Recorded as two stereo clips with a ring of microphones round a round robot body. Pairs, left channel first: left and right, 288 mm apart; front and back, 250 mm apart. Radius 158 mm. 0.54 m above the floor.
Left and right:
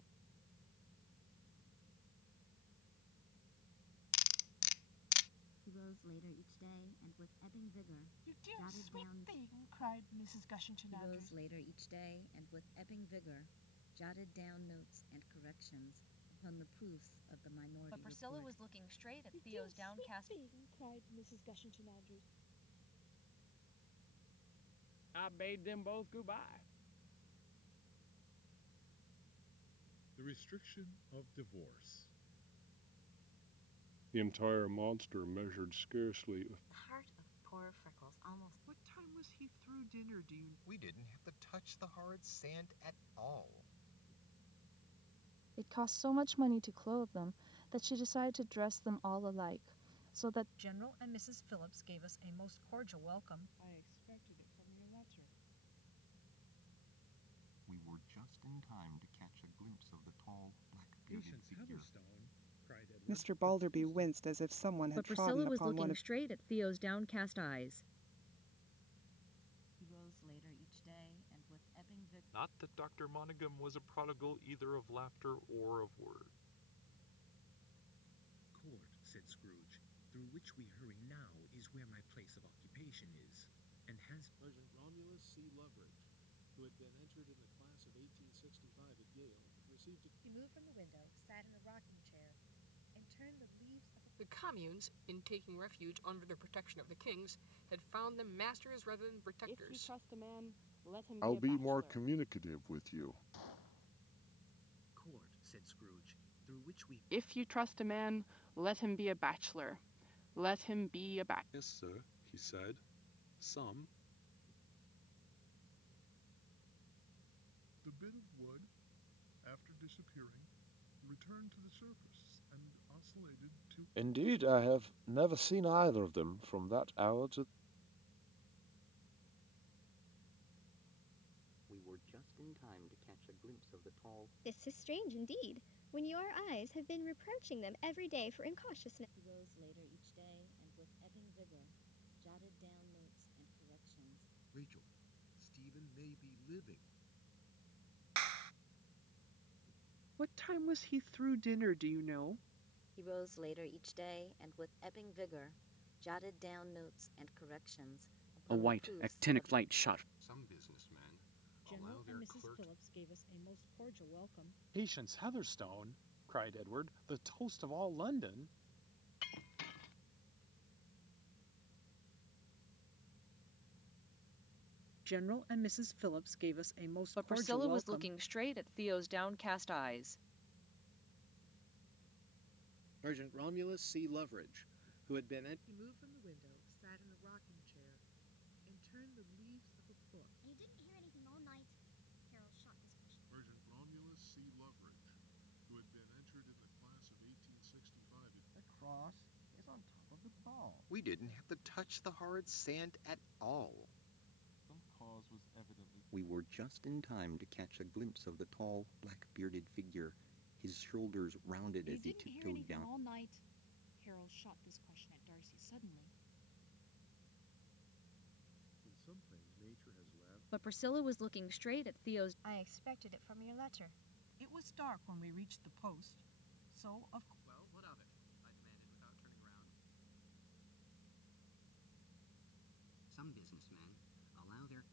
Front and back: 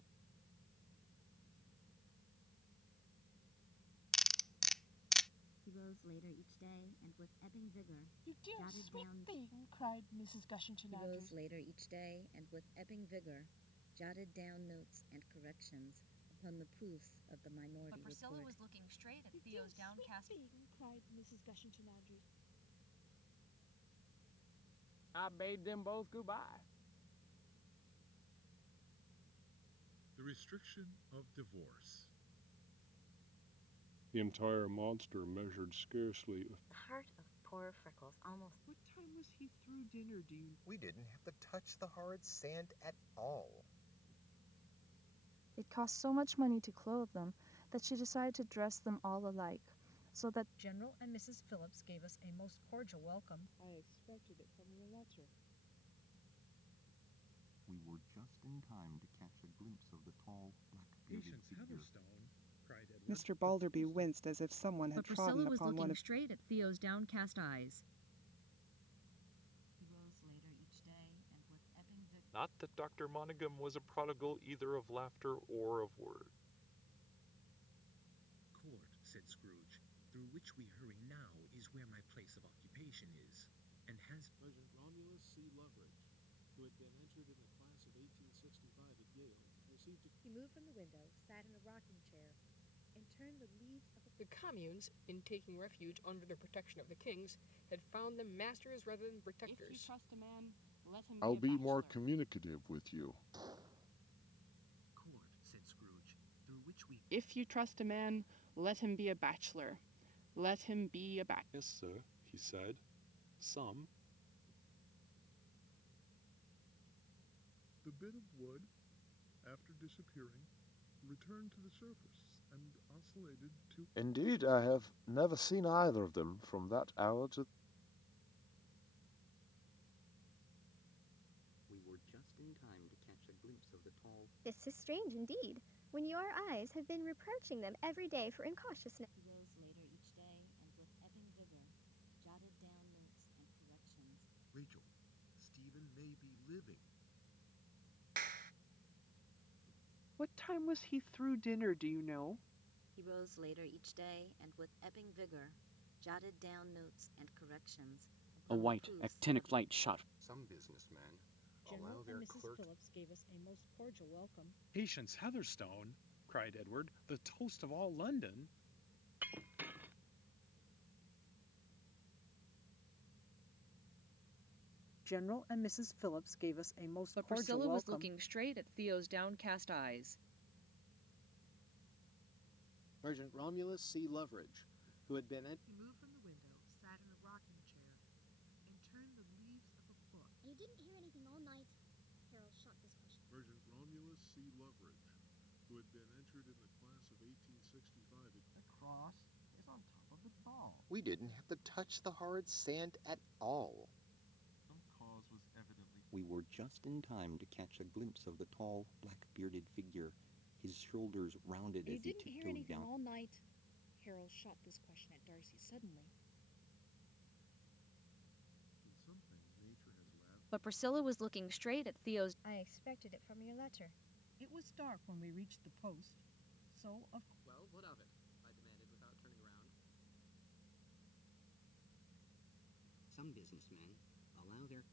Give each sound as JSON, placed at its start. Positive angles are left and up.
{"t": 4.1, "sound": "cutlery clinking", "azimuth_deg": 90}
{"t": 5.7, "sound": "a woman speaking", "azimuth_deg": 40}
{"t": 8.3, "sound": "a woman speaking", "azimuth_deg": 70}
{"t": 10.9, "sound": "a woman speaking", "azimuth_deg": 125}
{"t": 17.9, "sound": "a woman speaking", "azimuth_deg": 175}
{"t": 19.3, "sound": "a woman speaking", "azimuth_deg": 20}
{"t": 25.1, "sound": "a woman speaking", "azimuth_deg": 65}
{"t": 30.2, "sound": "a man speaking", "azimuth_deg": 150}
{"t": 34.1, "sound": "a man speaking", "azimuth_deg": -135}
{"t": 36.7, "sound": "a woman speaking", "azimuth_deg": 85}
{"t": 38.7, "sound": "a woman speaking", "azimuth_deg": -65}
{"t": 40.7, "sound": "a man speaking", "azimuth_deg": 80}
{"t": 45.6, "sound": "a woman speaking", "azimuth_deg": -130}
{"t": 50.6, "sound": "a woman speaking", "azimuth_deg": -50}
{"t": 53.6, "sound": "a woman speaking", "azimuth_deg": 70}
{"t": 57.7, "sound": "a man speaking", "azimuth_deg": -100}
{"t": 61.1, "sound": "a man speaking", "azimuth_deg": 35}
{"t": 63.1, "sound": "a woman speaking", "azimuth_deg": -140}
{"t": 65.0, "sound": "a woman speaking", "azimuth_deg": 175}
{"t": 69.8, "sound": "a woman speaking", "azimuth_deg": 180}
{"t": 72.3, "sound": "a man speaking", "azimuth_deg": 90}
{"t": 78.5, "sound": "a man speaking", "azimuth_deg": 140}
{"t": 84.4, "sound": "a man speaking", "azimuth_deg": -135}
{"t": 90.2, "sound": "a woman speaking", "azimuth_deg": -90}
{"t": 94.2, "sound": "a man speaking", "azimuth_deg": -60}
{"t": 99.5, "sound": "a woman speaking", "azimuth_deg": -175}
{"t": 101.2, "sound": "a man speaking", "azimuth_deg": 35}
{"t": 103.3, "sound": "a gunshot", "azimuth_deg": 105}
{"t": 105.0, "sound": "a man speaking", "azimuth_deg": 180}
{"t": 107.1, "sound": "a woman speaking", "azimuth_deg": -170}
{"t": 111.5, "sound": "a man speaking", "azimuth_deg": 130}
{"t": 117.8, "sound": "a man speaking", "azimuth_deg": -90}
{"t": 124.0, "sound": "a man speaking", "azimuth_deg": -50}
{"t": 131.7, "sound": "a man speaking", "azimuth_deg": -5}
{"t": 134.4, "sound": "a woman speaking", "azimuth_deg": 115}
{"t": 139.2, "sound": "a woman speaking", "azimuth_deg": -140}
{"t": 144.5, "sound": "a man speaking", "azimuth_deg": 35}
{"t": 148.2, "sound": "a clap", "azimuth_deg": -120}
{"t": 150.2, "sound": "a woman speaking", "azimuth_deg": -85}
{"t": 153.0, "sound": "a woman speaking", "azimuth_deg": 180}
{"t": 158.5, "sound": "a man speaking", "azimuth_deg": -125}
{"t": 160.2, "sound": "a man speaking", "azimuth_deg": 105}
{"t": 161.7, "sound": "a woman speaking", "azimuth_deg": 40}
{"t": 164.7, "sound": "a man speaking", "azimuth_deg": -20}
{"t": 169.2, "sound": "breaking glass", "azimuth_deg": 100}
{"t": 175.1, "sound": "a woman speaking", "azimuth_deg": -75}
{"t": 177.2, "sound": "a woman speaking", "azimuth_deg": 180}
{"t": 183.0, "sound": "a man speaking", "azimuth_deg": -60}
{"t": 185.7, "sound": "a woman speaking", "azimuth_deg": -150}
{"t": 190.4, "sound": "a woman speaking", "azimuth_deg": 110}
{"t": 193.3, "sound": "a man speaking", "azimuth_deg": -90}
{"t": 198.6, "sound": "a man speaking", "azimuth_deg": -140}
{"t": 200.9, "sound": "a man speaking", "azimuth_deg": 110}
{"t": 204.7, "sound": "a man speaking", "azimuth_deg": 20}
{"t": 206.1, "sound": "a man speaking", "azimuth_deg": -130}
{"t": 211.9, "sound": "a woman speaking", "azimuth_deg": 55}
{"t": 218.8, "sound": "a man speaking", "azimuth_deg": 0}
{"t": 220.5, "sound": "a woman speaking", "azimuth_deg": 90}
{"t": 222.4, "sound": "a woman speaking", "azimuth_deg": -60}
{"t": 224.4, "sound": "a woman speaking", "azimuth_deg": -115}
{"t": 227.4, "sound": "a man speaking", "azimuth_deg": 70}
{"t": 233.1, "sound": "a man speaking", "azimuth_deg": 60}